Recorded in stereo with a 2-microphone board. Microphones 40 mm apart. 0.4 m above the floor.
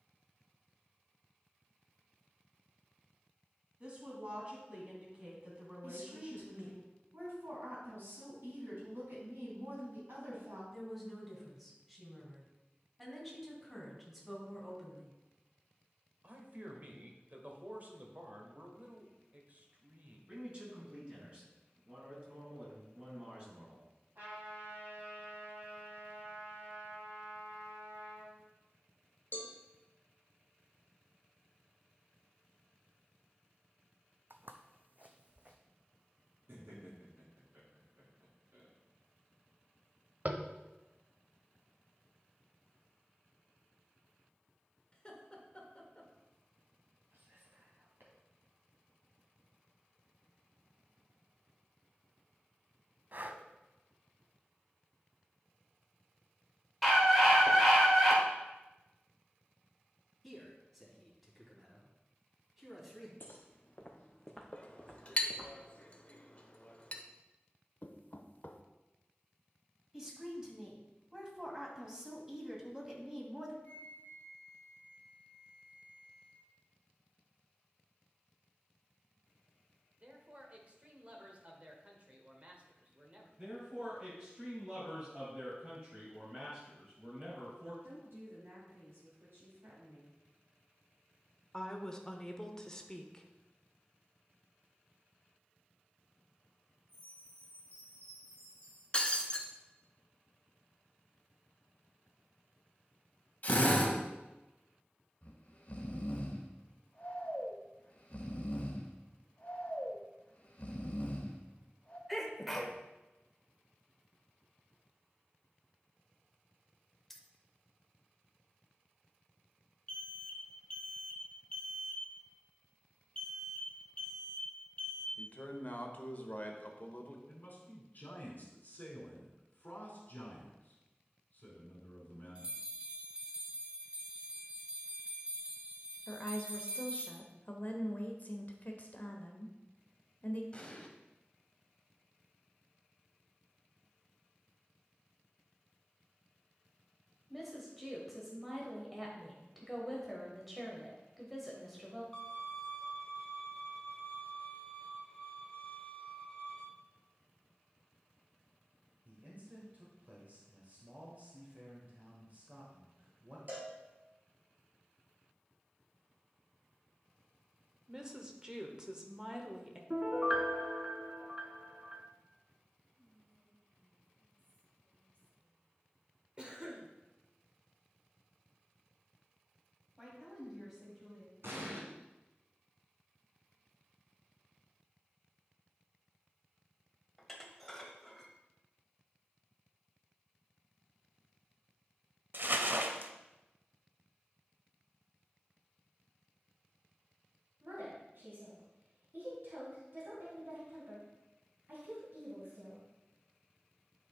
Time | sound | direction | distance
3.8 | a woman speaking | 30° right (ahead or behind) | 2.5 m
5.8 | a woman speaking | 70° right (ahead or behind) | 4 m
10.7 | a woman speaking | 5° right (ahead or behind) | 3 m
16.2 | a man speaking | 45° right (ahead or behind) | 1.3 m
20.3 | a man speaking | 30° right (ahead or behind) | 3 m
24.1 | a trumpet | 55° right (ahead or behind) | 2.5 m
29.3 | a cowbell | 50° left (ahead or behind) | 1.1 m
34.3 | footsteps | 60° right (ahead or behind) | 0.7 m
36.5 | laughter | 70° right (ahead or behind) | 4 m
40.2 | tapping | 50° right (ahead or behind) | 0.7 m
44.9 | laughter | 25° left (ahead or behind) | 1.4 m
47.1 | whispering | 65° right (ahead or behind) | 3 m
53.1 | breathing | 50° right (ahead or behind) | 0.5 m
56.8 | a scream | centre (ahead or behind) | 1.7 m
60.2 | a man speaking | 5° right (ahead or behind) | 2.5 m
63.2 | footsteps | 50° left (ahead or behind) | 1.8 m
64.5 | a clink | 30° left (ahead or behind) | 0.8 m
67.8 | knocking | 45° left (ahead or behind) | 0.6 m
69.9 | a woman speaking | 15° right (ahead or behind) | 2 m
73.6 | a flute | 45° left (ahead or behind) | 1.4 m
80.0 | a man speaking | 35° right (ahead or behind) | 1.3 m
83.4 | a man speaking | 25° right (ahead or behind) | 2.5 m
87.8 | a woman speaking | 65° right (ahead or behind) | 2 m
91.5 | a woman speaking | 15° left (ahead or behind) | 0.8 m
96.9 | a chime | 60° right (ahead or behind) | 4 m
98.9 | breaking glass | 25° left (ahead or behind) | 0.8 m
103.4 | a drill | 35° left (ahead or behind) | 1.7 m
105.2 | snoring | 35° left (ahead or behind) | 1.1 m
112.1 | a sneeze | centre (ahead or behind) | 1.2 m
117.1 | keys jangling | 5° left (ahead or behind) | 0.7 m
119.9 | an alarm | 25° left (ahead or behind) | 0.8 m
125.2 | a man speaking | 40° left (ahead or behind) | 1.0 m
127.3 | a man speaking | 45° left (ahead or behind) | 2.5 m
132.3 | a bell | 30° right (ahead or behind) | 1.7 m
136.1 | a woman speaking | 40° left (ahead or behind) | 1.1 m
140.5 | an explosion | 25° left (ahead or behind) | 1.1 m
147.3 | a woman speaking | 5° right (ahead or behind) | 1.4 m
152.1 | a violin | 20° left (ahead or behind) | 1.1 m
159.1 | a man speaking | 40° right (ahead or behind) | 1.7 m
163.5 | a cowbell | 45° right (ahead or behind) | 2 m
167.9 | a woman speaking | 20° right (ahead or behind) | 1.1 m
169.9 | a piano | 25° right (ahead or behind) | 0.9 m
173.0 | whispering | 55° right (ahead or behind) | 2 m
176.4 | a cough | 25° right (ahead or behind) | 1.3 m
180.0 | a woman speaking | 10° right (ahead or behind) | 2.5 m
181.4 | an explosion | 80° right | 1.7 m
187.2 | dishes clattering | 5° left (ahead or behind) | 1.2 m
192.3 | crumpling | 60° right (ahead or behind) | 0.6 m
197.6 | a woman speaking | 60° right (ahead or behind) | 2.5 m